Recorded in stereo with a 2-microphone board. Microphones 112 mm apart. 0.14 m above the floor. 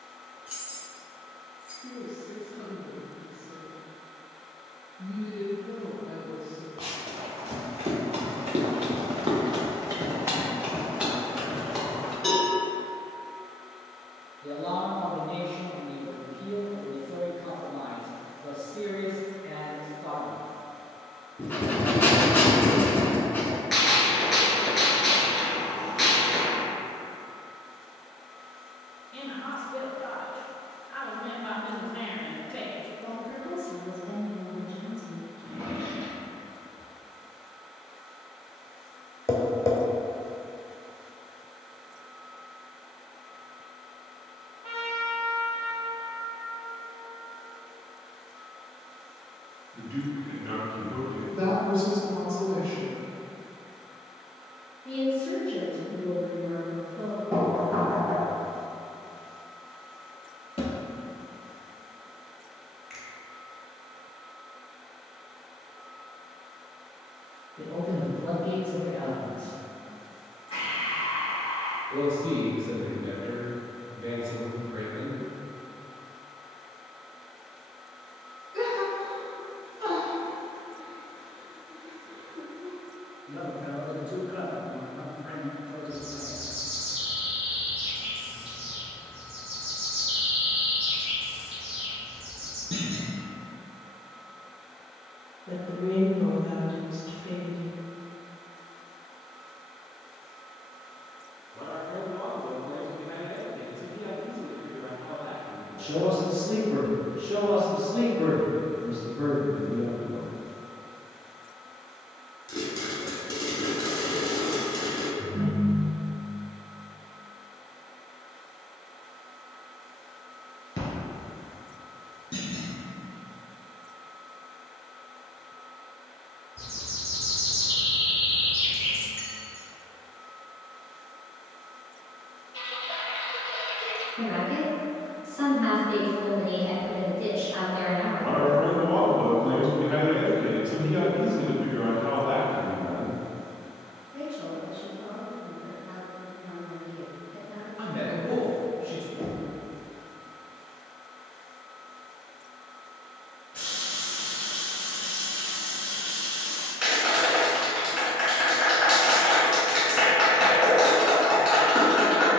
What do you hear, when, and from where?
0.5 s keys jangling: 15° right (ahead or behind), 1.0 m
1.8 s a woman speaking: 35° left (ahead or behind), 1.4 m
6.8 s running footsteps: 60° right (ahead or behind), 1.5 m; by 12.1 s centre (ahead or behind), 1.9 m
12.2 s a cowbell: centre (ahead or behind), 1.4 m
14.4 s a man speaking: 10° left (ahead or behind), 1.2 m
21.4 s breathing: 20° left (ahead or behind), 0.6 m
23.7 s a gunshot: centre (ahead or behind), 0.9 m
29.1 s a woman speaking: 15° left (ahead or behind), 1.4 m
33.0 s a woman speaking: 30° left (ahead or behind), 1.2 m
35.4 s a drawer: 25° right (ahead or behind), 1.3 m
39.3 s tapping: 30° left (ahead or behind), 0.6 m
44.6 s a trumpet: 75° left (ahead or behind), 0.9 m
49.7 s a man speaking: 25° right (ahead or behind), 1.9 m
51.3 s a woman speaking: 30° right (ahead or behind), 1.6 m
54.9 s a woman speaking: 10° left (ahead or behind), 1.2 m
57.3 s knocking: 25° right (ahead or behind), 1.5 m
60.6 s a thud: 65° left (ahead or behind), 0.7 m
62.9 s a finger snap: 5° right (ahead or behind), 1.0 m
67.6 s a man speaking: 15° left (ahead or behind), 1.0 m
70.5 s breathing: 60° left (ahead or behind), 1.5 m
71.9 s a man speaking: 45° right (ahead or behind), 1.8 m
78.5 s a gasp: 40° right (ahead or behind), 0.8 m
83.3 s a man speaking: 15° right (ahead or behind), 1.1 m
85.9 s a bird: 65° right (ahead or behind), 1.4 m
92.7 s a clunk: 65° right (ahead or behind), 0.8 m
95.5 s a woman speaking: 45° left (ahead or behind), 1.8 m
101.5 s a man speaking: 25° left (ahead or behind), 1.1 m
105.8 s a man speaking: 25° right (ahead or behind), 1.8 m
112.5 s a pop: 40° left (ahead or behind), 0.9 m
115.2 s a ringtone: 60° right (ahead or behind), 1.2 m
120.8 s a splash: 40° left (ahead or behind), 1.3 m
122.3 s a clunk: 55° left (ahead or behind), 1.2 m
126.6 s a bird: 65° right (ahead or behind), 1.2 m
129.2 s keys jangling: 20° left (ahead or behind), 1.1 m
132.5 s typing on a keyboard: 45° left (ahead or behind), 0.7 m
134.2 s a woman speaking: 25° right (ahead or behind), 1.5 m
138.2 s a man speaking: 15° right (ahead or behind), 1.0 m
144.1 s a woman speaking: 20° right (ahead or behind), 1.4 m
147.8 s a man speaking: 20° right (ahead or behind), 1.1 m
149.2 s knocking: 10° left (ahead or behind), 1.4 m
153.5 s a running tap: 15° left (ahead or behind), 2.0 m
156.8 s a clap: 10° right (ahead or behind), 1.1 m